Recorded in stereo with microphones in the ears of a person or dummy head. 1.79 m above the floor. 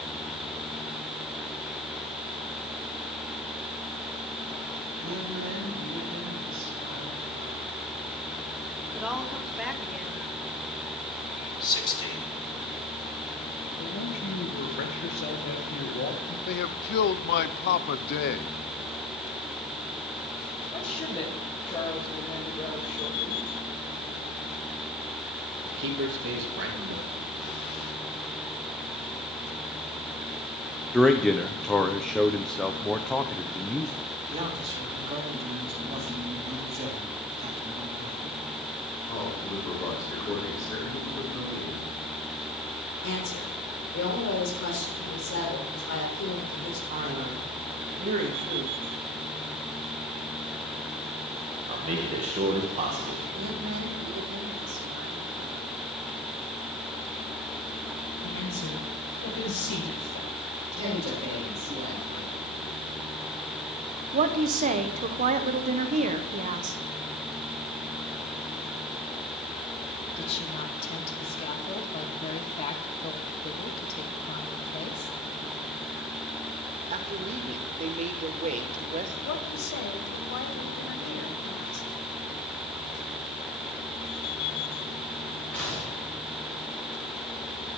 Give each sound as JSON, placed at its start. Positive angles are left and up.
{"t": 5.0, "sound": "a woman speaking", "side_deg": -50, "distance_m": 7.0}
{"t": 8.9, "sound": "a woman speaking", "side_deg": 0, "distance_m": 1.7}
{"t": 11.6, "sound": "a man speaking", "side_deg": 30, "distance_m": 4.0}
{"t": 13.8, "sound": "a man speaking", "side_deg": 55, "distance_m": 2.5}
{"t": 16.5, "sound": "a man speaking", "side_deg": 60, "distance_m": 0.7}
{"t": 20.7, "sound": "a woman speaking", "side_deg": 30, "distance_m": 7.0}
{"t": 25.6, "sound": "a man speaking", "side_deg": -65, "distance_m": 2.5}
{"t": 30.9, "sound": "a man speaking", "side_deg": 10, "distance_m": 0.8}
{"t": 34.3, "sound": "a man speaking", "side_deg": -35, "distance_m": 3.0}
{"t": 39.1, "sound": "a man speaking", "side_deg": 15, "distance_m": 6.5}
{"t": 43.0, "sound": "a woman speaking", "side_deg": 75, "distance_m": 7.0}
{"t": 46.9, "sound": "a man speaking", "side_deg": -50, "distance_m": 3.0}
{"t": 51.7, "sound": "a man speaking", "side_deg": -45, "distance_m": 1.6}
{"t": 53.3, "sound": "a woman speaking", "side_deg": -70, "distance_m": 3.0}
{"t": 58.2, "sound": "a man speaking", "side_deg": 80, "distance_m": 8.5}
{"t": 60.7, "sound": "a man speaking", "side_deg": -40, "distance_m": 9.0}
{"t": 64.1, "sound": "a woman speaking", "side_deg": -45, "distance_m": 1.1}
{"t": 70.2, "sound": "a woman speaking", "side_deg": 40, "distance_m": 2.0}
{"t": 76.9, "sound": "a woman speaking", "side_deg": -35, "distance_m": 1.0}
{"t": 79.2, "sound": "a woman speaking", "side_deg": 65, "distance_m": 1.8}
{"t": 85.5, "sound": "a gunshot", "side_deg": 0, "distance_m": 9.0}